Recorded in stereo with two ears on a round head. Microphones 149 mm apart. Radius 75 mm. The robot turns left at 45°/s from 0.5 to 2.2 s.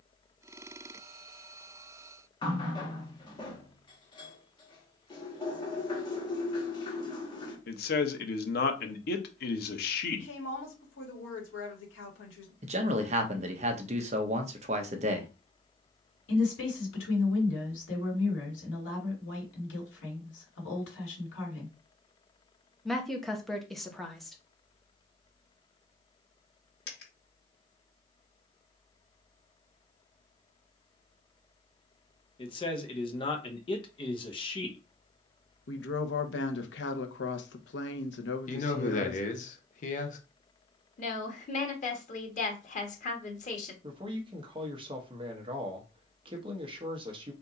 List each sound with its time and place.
2.4 s a running tap: 25° left (ahead or behind), 1.3 m
7.7 s a man speaking: 65° left (ahead or behind), 1.0 m
10.1 s a woman speaking: 85° left, 1.9 m
12.6 s a man speaking: 40° right (ahead or behind), 0.8 m
16.3 s a woman speaking: 90° left, 2.5 m
22.9 s a woman speaking: centre (ahead or behind), 0.9 m
26.9 s a dropped coin: 70° left (ahead or behind), 2.5 m
32.4 s a man speaking: 30° left (ahead or behind), 0.9 m
35.7 s a woman speaking: 75° left (ahead or behind), 1.0 m
38.5 s a man speaking: 45° left (ahead or behind), 1.0 m
41.0 s a woman speaking: 50° left (ahead or behind), 1.4 m
43.8 s a man speaking: 30° right (ahead or behind), 1.0 m